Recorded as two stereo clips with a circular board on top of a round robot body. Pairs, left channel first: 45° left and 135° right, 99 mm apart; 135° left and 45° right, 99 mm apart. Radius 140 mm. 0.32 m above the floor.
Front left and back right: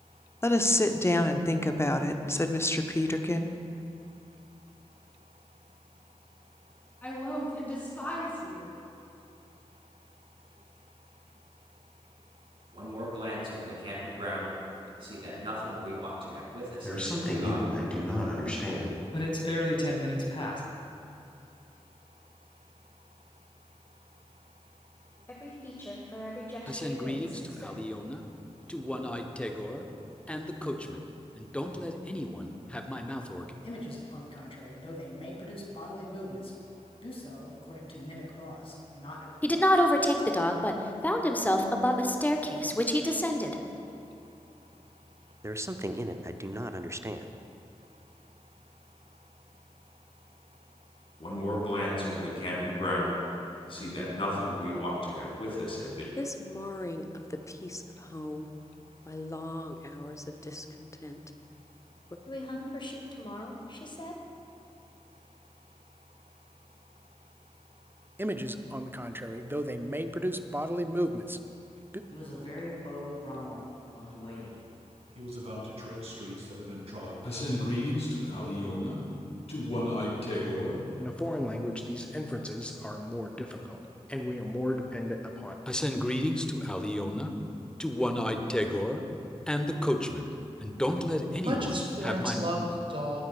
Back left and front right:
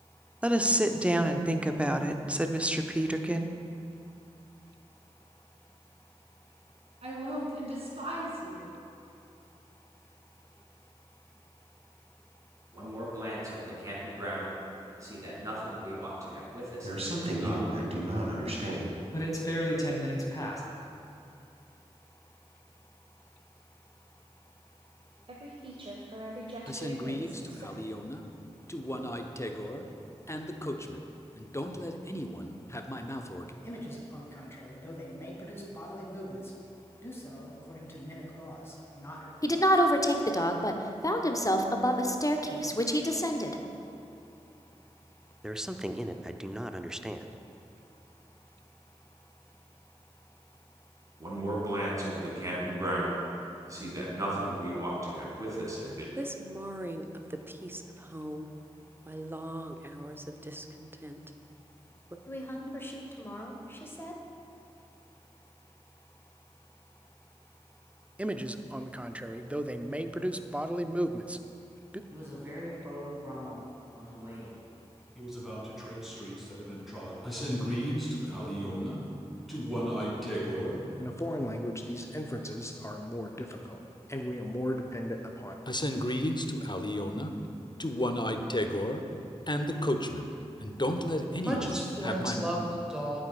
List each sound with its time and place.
0.4 s a woman speaking: 20° left, 1.1 m
7.0 s a woman speaking: 30° right, 4.5 m
12.7 s a man speaking: 100° right, 5.5 m
16.8 s a man speaking: 35° right, 3.5 m
19.1 s a man speaking: 80° left, 3 m
25.3 s a woman speaking: 20° right, 1.6 m
26.7 s a man speaking: 110° left, 1.2 m
33.6 s a man speaking: 70° left, 3 m
39.4 s a woman speaking: 110° left, 1.5 m
45.4 s a man speaking: 120° right, 0.9 m
51.2 s a man speaking: 15° left, 4 m
56.2 s a woman speaking: 10° left, 1.1 m
62.3 s a woman speaking: 70° left, 2.5 m
68.2 s a man speaking: 105° right, 0.9 m
72.1 s a man speaking: 20° left, 4 m
75.2 s a man speaking: 130° right, 4.5 m
77.2 s a man speaking: 45° left, 5 m
81.0 s a man speaking: 115° left, 1.1 m
85.7 s a man speaking: 125° left, 1.3 m
91.4 s a woman speaking: 125° right, 2 m